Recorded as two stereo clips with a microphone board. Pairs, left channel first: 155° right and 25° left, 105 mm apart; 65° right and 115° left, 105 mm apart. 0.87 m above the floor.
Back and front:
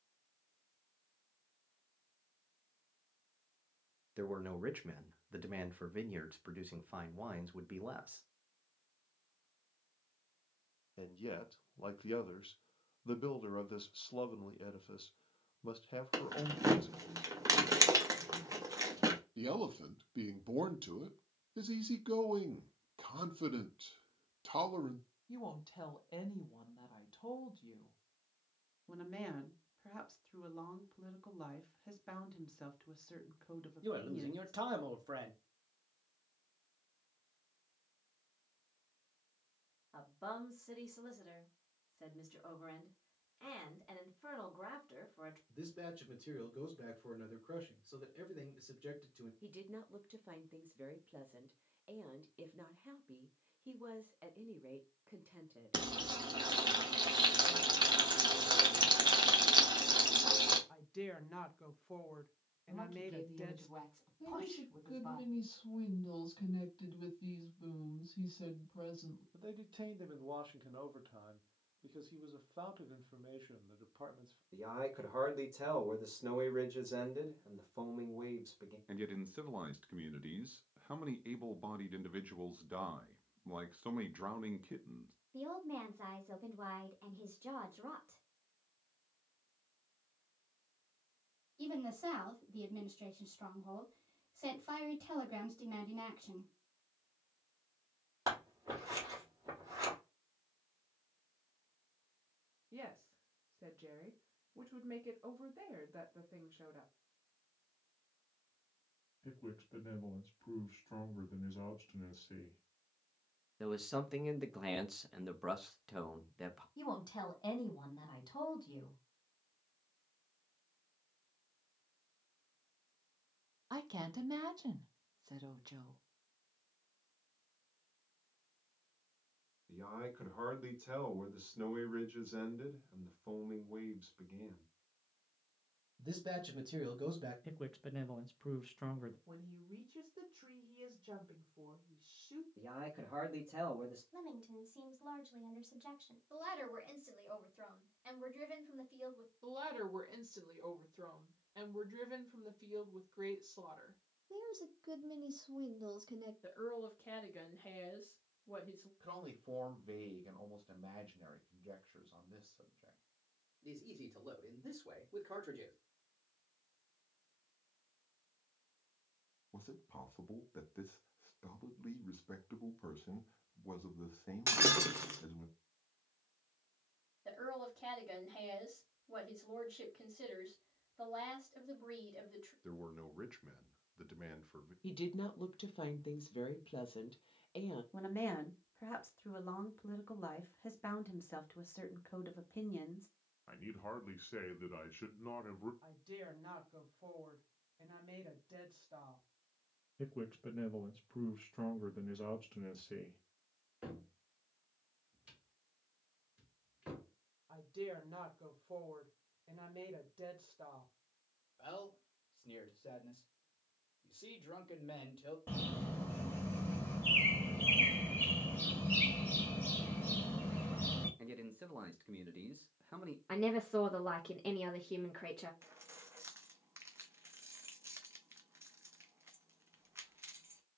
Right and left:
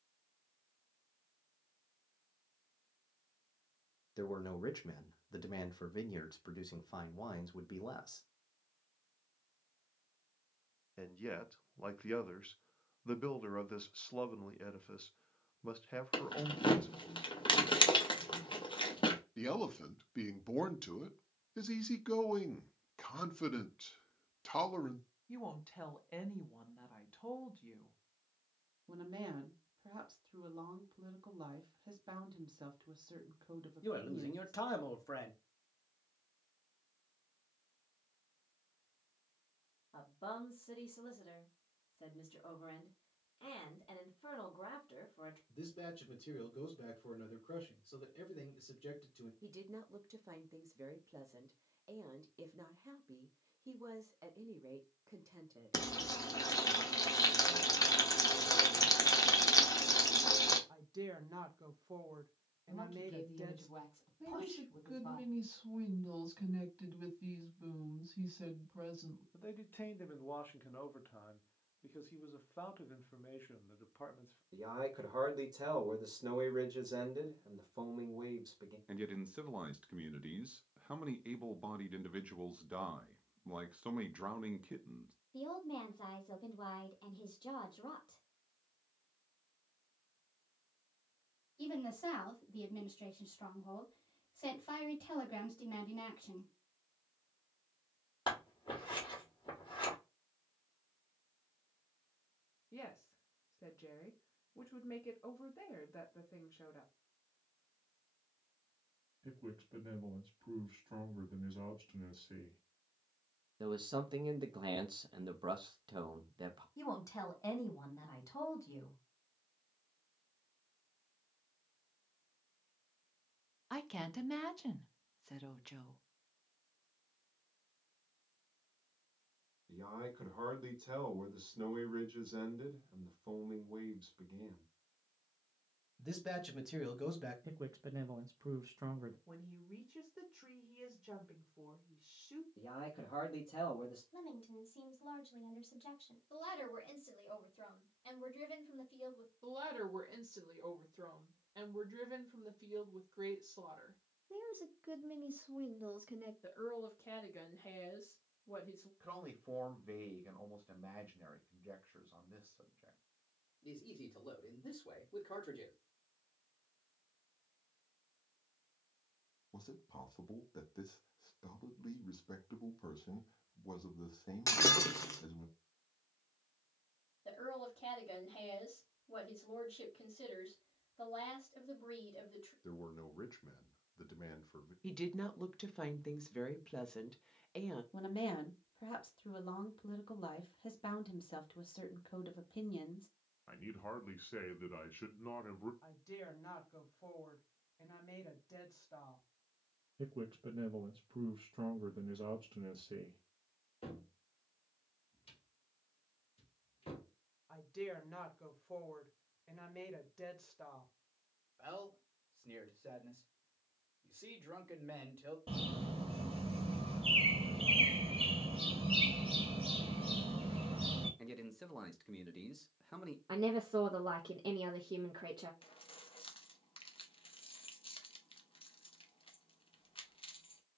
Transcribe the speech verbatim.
There were no rich men, the demand for vineyards producing fine wines would be less. And yet, like the others, the builder of this slovenly edifice must have her own principles. The elephant, being born to it, is easygoing, confident, tolerant. You won't tell anyone that I told you. When a man, perhaps through a long political life, has bound himself to a certain code of opinions... You are losing your time, old friend. A bum city solicitor, said Mister Overend, and an infernal grafter for a... This batch of material goes back for another crushing, so that everything is subjected to... He did not look to find things very pleasant, and, if not happy, he was, at any rate, contented. I dare not go forward, and I made a dead wax. There's a good many swindles connected with these booms, he said presently. But they detained him in Washington overtime because he was a fount of information in the department's... The eye could hardly tell where the snowy ridges ended and the foaming waves began. And yet in civilized communities, how many able-bodied individuals die, like so many drowning kittens? The old man's eyes opened wide and his jaw dropped. Even the South, the administration's stronghold, sent fiery telegrams demanding action. Yes, said Jerry, which would make it over there that the thing showed up. Pickwick's benevolence proved stronger than his obstinacy. There was something in the glance and the brusque tone that... You won't tell anyone that I told you. I can't imagine, said Ojo. The eye could hardly tell where the snowy ridges ended and the foaming waves began. This batch of material goes back... Pickwick's benevolence proves stronger. When he reaches the tree he is jumping for, he shoots... The eye could hardly tell where the... Leamington seems largely under subjection. The latter were instantly overthrown, and were driven from the field with... The latter were instantly overthrown, and were driven from the field with great slaughter. There's a good many swindles connected... The Earl of Cadogan has... what he's... Could only form vague and almost imaginary conjectures on this subject. It is easy to load in this way with cartridges. Was it possible that this stolidly respectable person was of the same as... The Earl of Cadogan has, what his lordship considers, the last of the breed of the... Tr there were no rich men. The demand for... He did not look to find things very pleasant, and... When a man, perhaps through a long political life, has bound himself to a certain code of opinions... I need hardly say that I should not have... I dare not go forward, and I made a dead stop. Pickwick's benevolence proved stronger than his obstinacy. I dare not go forward, and I made a dead stop. Well, sneered Sadness, you see drunken men till... And yet in civilized communities, how many... I never saw the like in any other human creature.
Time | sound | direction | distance
4.2 | a man speaking | 45° right | 0.6 m
11.0 | a man speaking | 145° right | 0.5 m
16.1 | keys jangling | 35° right | 0.6 m
19.4 | a man speaking | 15° left | 0.6 m
25.3 | a woman speaking | 140° right | 0.9 m
28.9 | a woman speaking | 120° left | 1.0 m
33.8 | a man speaking | 20° right | 0.9 m
39.9 | a woman speaking | 65° right | 1.6 m
45.5 | a man speaking | 55° right | 1.9 m
49.4 | a woman speaking | 80° left | 0.8 m
55.7 | frying | 15° right | 0.7 m
60.7 | a woman speaking | 120° left | 0.6 m
62.7 | a woman speaking | 70° right | 2.5 m
64.2 | a woman speaking | straight behind | 1.7 m
69.3 | a man speaking | straight ahead | 0.8 m
74.5 | a man speaking | 75° left | 1.0 m
78.9 | a man speaking | 60° left | 0.5 m
85.3 | a woman speaking | 40° right | 1.2 m
91.6 | a woman speaking | 30° right | 2 m
98.3 | scissors | 30° right | 1.7 m
102.7 | a woman speaking | 25° right | 0.9 m
109.2 | a man speaking | 145° left | 1.2 m
113.6 | a man speaking | 110° left | 0.6 m
116.8 | a woman speaking | 120° right | 1.3 m
123.7 | a woman speaking | 20° left | 0.5 m
129.7 | a man speaking | 90° left | 1.6 m
136.0 | a man speaking | 25° left | 1.2 m
137.4 | a man speaking | 115° left | 0.5 m
139.3 | a woman speaking | 25° left | 1.0 m
142.6 | a man speaking | 40° right | 1.0 m
144.1 | a woman speaking | 60° right | 2 m
146.3 | a woman speaking | 55° right | 2 m
149.4 | a woman speaking | 70° left | 0.8 m
154.3 | a woman speaking | 45° left | 0.7 m
156.4 | a woman speaking | 105° right | 1.0 m
159.0 | a man speaking | 40° left | 0.9 m
163.6 | a man speaking | 35° right | 1.7 m
169.5 | a man speaking | 90° right | 0.9 m
174.5 | breaking glass | 30° right | 0.6 m
177.2 | a woman speaking | 75° right | 2 m
182.6 | a man speaking | 55° right | 0.7 m
184.8 | a woman speaking | 150° right | 0.7 m
187.9 | a woman speaking | 90° right | 0.9 m
193.5 | a man speaking | 115° right | 0.5 m
195.8 | a woman speaking | 15° right | 1.6 m
200.0 | a man speaking | 120° left | 0.6 m
203.8 | a cupboard door | 55° right | 1.9 m
207.5 | a woman speaking | 15° left | 1.0 m
211.6 | a man speaking | straight behind | 1.3 m
215.5 | a bird | 135° left | 1.1 m
221.2 | a man speaking | 15° left | 0.6 m
223.3 | a woman speaking | 120° left | 0.6 m
225.6 | keys jangling | 40° right | 0.6 m